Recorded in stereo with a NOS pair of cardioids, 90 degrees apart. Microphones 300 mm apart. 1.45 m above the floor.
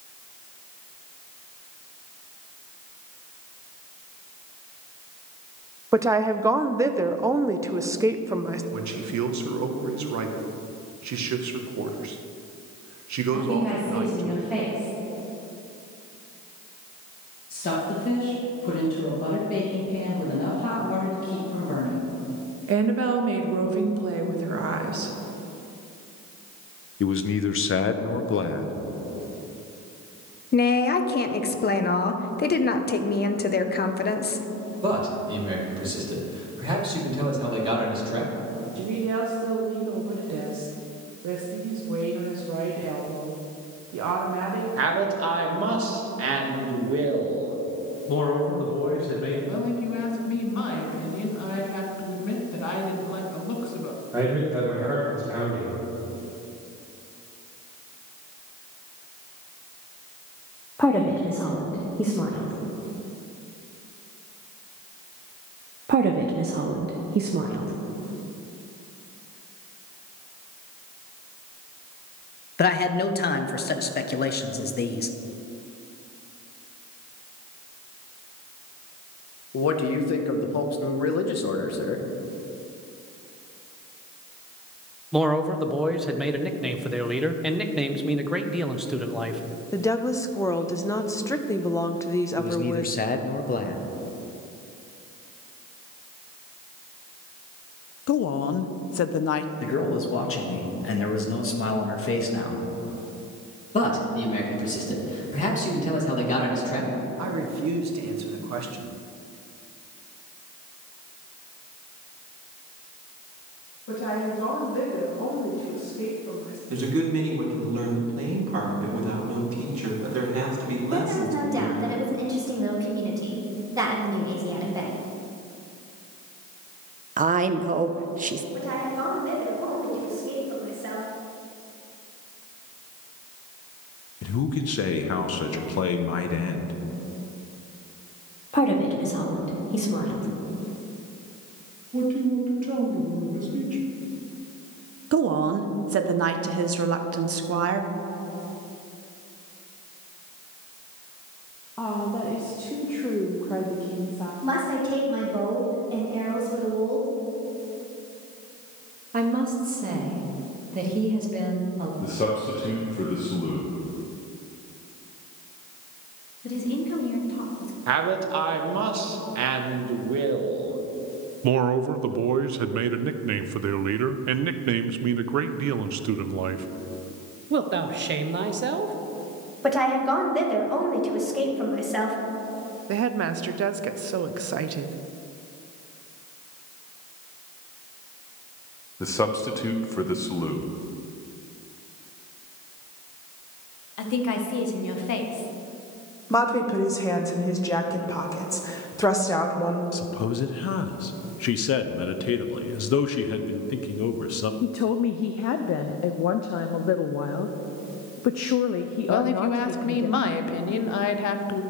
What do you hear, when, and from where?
5.9 s a woman speaking: 10° right, 0.6 m
8.7 s a man speaking: 60° right, 1.2 m
13.3 s a woman speaking: straight ahead, 2 m
17.5 s a woman speaking: 30° left, 2 m
22.7 s a woman speaking: 50° right, 1.3 m
27.0 s a man speaking: 45° left, 0.8 m
30.5 s a woman speaking: 30° left, 0.8 m
34.8 s a man speaking: 15° right, 3 m
38.8 s a woman speaking: 70° right, 1.1 m
44.8 s a man speaking: 45° right, 1.8 m
48.1 s a man speaking: 55° left, 1.4 m
49.5 s a woman speaking: 65° left, 2.5 m
54.1 s a man speaking: 10° right, 2 m
60.8 s a woman speaking: 5° left, 1.0 m
65.9 s a woman speaking: 30° right, 0.7 m
72.6 s a man speaking: 30° left, 0.8 m
79.5 s a man speaking: 55° left, 1.1 m
85.1 s a man speaking: straight ahead, 0.9 m
89.7 s a woman speaking: 10° left, 0.7 m
92.4 s a man speaking: 30° left, 0.9 m
98.1 s a woman speaking: 55° left, 0.6 m
99.6 s a man speaking: 45° left, 1.7 m
103.7 s a man speaking: 25° left, 3 m
107.2 s a man speaking: 60° right, 1.3 m
113.9 s a woman speaking: 45° left, 2 m
116.7 s a man speaking: 45° right, 2.5 m
120.9 s a woman speaking: 10° right, 1.6 m
127.2 s a woman speaking: 25° right, 0.6 m
128.5 s a woman speaking: 60° right, 3 m
134.2 s a man speaking: 50° left, 0.9 m
138.5 s a woman speaking: 20° left, 2 m
141.9 s a man speaking: 25° right, 2.5 m
145.1 s a woman speaking: 50° right, 0.9 m
151.8 s a woman speaking: 5° left, 1.1 m
154.4 s a woman speaking: 15° right, 2.0 m
159.1 s a woman speaking: 25° right, 1.8 m
162.0 s a man speaking: 25° left, 1.3 m
166.4 s a woman speaking: 30° left, 2.5 m
167.9 s a man speaking: 60° right, 1.1 m
171.4 s a man speaking: 65° right, 0.6 m
177.5 s a man speaking: 40° right, 0.8 m
179.6 s a woman speaking: straight ahead, 2 m
182.9 s a woman speaking: 50° right, 0.6 m
189.0 s a man speaking: 10° left, 0.9 m
194.0 s a woman speaking: 70° left, 1.2 m
196.3 s a woman speaking: 10° left, 1.2 m
199.9 s a man speaking: 50° left, 0.6 m
204.6 s a woman speaking: 60° left, 0.5 m
209.1 s a woman speaking: 65° left, 0.7 m